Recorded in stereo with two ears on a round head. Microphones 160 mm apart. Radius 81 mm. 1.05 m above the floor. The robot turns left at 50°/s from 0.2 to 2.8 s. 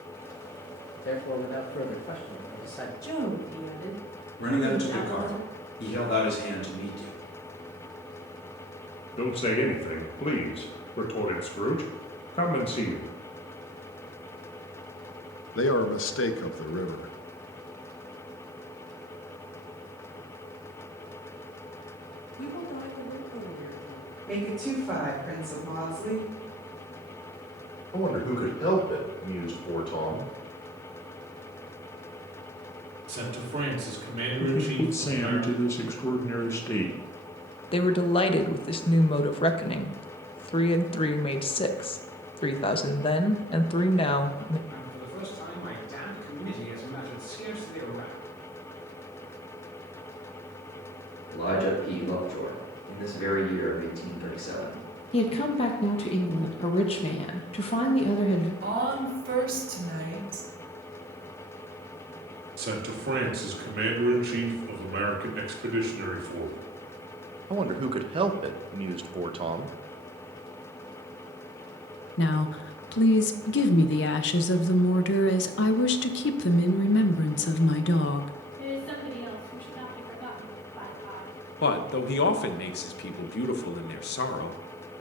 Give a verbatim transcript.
Therefore, without further question, he decided. Joe, he added. Running out to the car, he held out his hand to meet you. Don't say anything, please, retorted Scrooge. Come and see me. They are a mistake of the river. We will dine the river here. Make it two five, Prince of Maudsley. I wonder who could help it, mused poor Tom. Sent to France as Commander-in-Chief Sam to this extraordinary state. They were delighted with this new mode of reckoning. Three and three made six. Three thousand then, and three now. And for the first time, my damned committee has mattered scarcely a rap. Elijah P. Lovejoy, in this very year of eighteen thirty-seven. He had come back now to England, a rich man, to find the other had on first tonight. Sent to France as Commander-in-Chief of American Expeditionary Force. I wonder who could help it, mused poor Tom. Now, please give me the ashes of the mortar, as I wish to keep them in remembrance of my dog. There is somebody else who should not be forgotten by God. But, though he often makes his people beautiful in their sorrow,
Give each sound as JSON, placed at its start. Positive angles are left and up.
{"t": 1.1, "sound": "a man speaking", "azimuth_deg": 95, "distance_m": 0.7}
{"t": 3.0, "sound": "a woman speaking", "side_deg": 20, "distance_m": 3.5}
{"t": 4.4, "sound": "a man speaking", "side_deg": 65, "distance_m": 1.8}
{"t": 9.2, "sound": "a man speaking", "side_deg": 35, "distance_m": 0.9}
{"t": 15.6, "sound": "a man speaking", "side_deg": 85, "distance_m": 0.6}
{"t": 22.4, "sound": "a woman speaking", "side_deg": 50, "distance_m": 1.1}
{"t": 24.2, "sound": "a woman speaking", "side_deg": 0, "distance_m": 2.0}
{"t": 27.9, "sound": "a man speaking", "side_deg": 30, "distance_m": 3.5}
{"t": 33.1, "sound": "a man speaking", "side_deg": -35, "distance_m": 2.5}
{"t": 34.4, "sound": "a man speaking", "side_deg": 15, "distance_m": 0.7}
{"t": 37.7, "sound": "a woman speaking", "side_deg": 30, "distance_m": 0.6}
{"t": 44.7, "sound": "a man speaking", "side_deg": 25, "distance_m": 1.9}
{"t": 51.3, "sound": "a man speaking", "side_deg": 60, "distance_m": 2.0}
{"t": 55.1, "sound": "a woman speaking", "side_deg": 30, "distance_m": 0.8}
{"t": 58.6, "sound": "a woman speaking", "side_deg": -50, "distance_m": 1.7}
{"t": 62.6, "sound": "a man speaking", "side_deg": -55, "distance_m": 1.6}
{"t": 67.5, "sound": "a man speaking", "side_deg": -30, "distance_m": 0.6}
{"t": 72.2, "sound": "a woman speaking", "side_deg": 70, "distance_m": 0.6}
{"t": 78.6, "sound": "a woman speaking", "side_deg": 10, "distance_m": 3.0}
{"t": 81.6, "sound": "a man speaking", "side_deg": 65, "distance_m": 0.7}